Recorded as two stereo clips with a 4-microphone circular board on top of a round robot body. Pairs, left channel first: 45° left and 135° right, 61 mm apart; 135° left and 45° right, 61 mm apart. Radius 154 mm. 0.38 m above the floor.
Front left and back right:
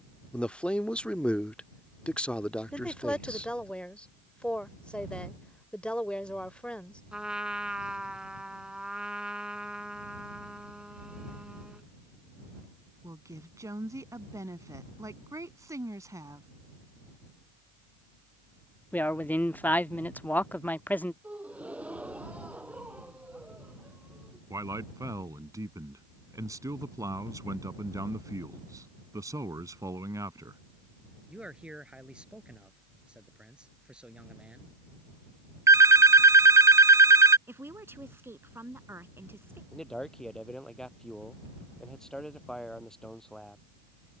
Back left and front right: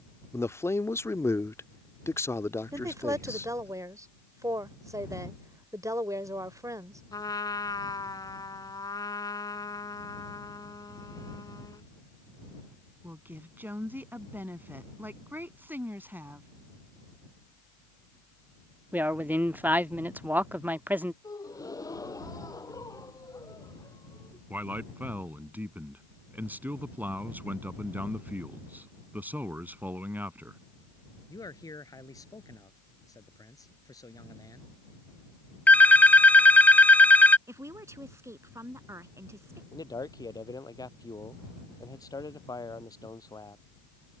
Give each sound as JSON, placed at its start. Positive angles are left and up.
{"t": 0.3, "sound": "a man speaking", "azimuth_deg": 115}
{"t": 2.7, "sound": "a woman speaking", "azimuth_deg": -25}
{"t": 7.1, "sound": "a trumpet", "azimuth_deg": 150}
{"t": 13.0, "sound": "a woman speaking", "azimuth_deg": -100}
{"t": 18.9, "sound": "a woman speaking", "azimuth_deg": 0}
{"t": 21.2, "sound": "a gasp", "azimuth_deg": 155}
{"t": 24.5, "sound": "a man speaking", "azimuth_deg": -105}
{"t": 31.3, "sound": "a man speaking", "azimuth_deg": 150}
{"t": 35.7, "sound": "a phone ringing", "azimuth_deg": -160}
{"t": 37.5, "sound": "a woman speaking", "azimuth_deg": -85}
{"t": 39.7, "sound": "a man speaking", "azimuth_deg": 125}